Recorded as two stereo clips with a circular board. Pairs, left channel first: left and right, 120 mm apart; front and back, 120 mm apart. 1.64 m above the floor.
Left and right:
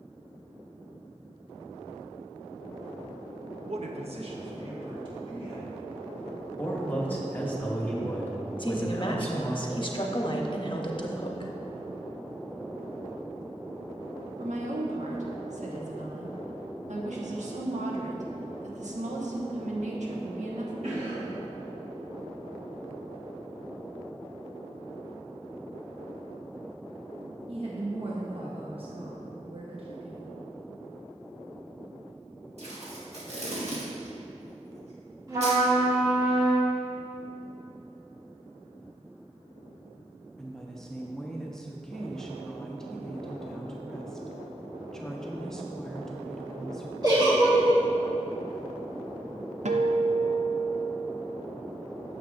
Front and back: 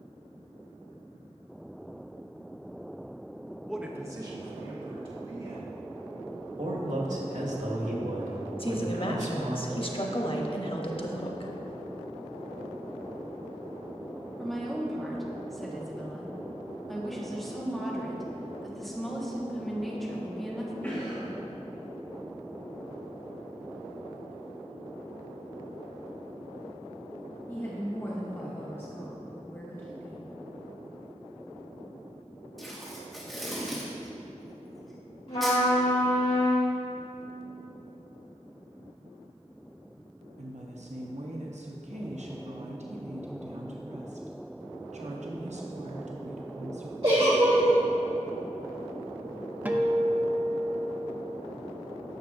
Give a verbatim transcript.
What a decision for the Emperor to be in. Or looked as though he would. Seizing a matchbox, he struck a light and held it to the hook. For my own part, said Isabella, my wishes are so moderate that the smallest income in nature will be enough for me. He had been more than five hours gone. Where could he be? And by the same way that Sir Kay should ride, he laid him down to rest, charging his squire to wait upon Sir Kay.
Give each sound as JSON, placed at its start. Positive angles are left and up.
{"t": 3.7, "sound": "a man speaking", "azimuth_deg": -85, "distance_m": 0.6}
{"t": 6.6, "sound": "a man speaking", "azimuth_deg": 165, "distance_m": 1.4}
{"t": 8.6, "sound": "a woman speaking", "azimuth_deg": 45, "distance_m": 0.8}
{"t": 14.4, "sound": "a woman speaking", "azimuth_deg": -90, "distance_m": 1.3}
{"t": 20.8, "sound": "a cough", "azimuth_deg": -75, "distance_m": 2.5}
{"t": 27.5, "sound": "a woman speaking", "azimuth_deg": -65, "distance_m": 0.9}
{"t": 32.6, "sound": "tape being pulled", "azimuth_deg": -90, "distance_m": 1.7}
{"t": 35.3, "sound": "a trumpet", "azimuth_deg": -30, "distance_m": 2.0}
{"t": 40.4, "sound": "a woman speaking", "azimuth_deg": 175, "distance_m": 0.7}
{"t": 47.0, "sound": "a giggle", "azimuth_deg": -145, "distance_m": 2.5}
{"t": 49.6, "sound": "a guitar", "azimuth_deg": -105, "distance_m": 0.6}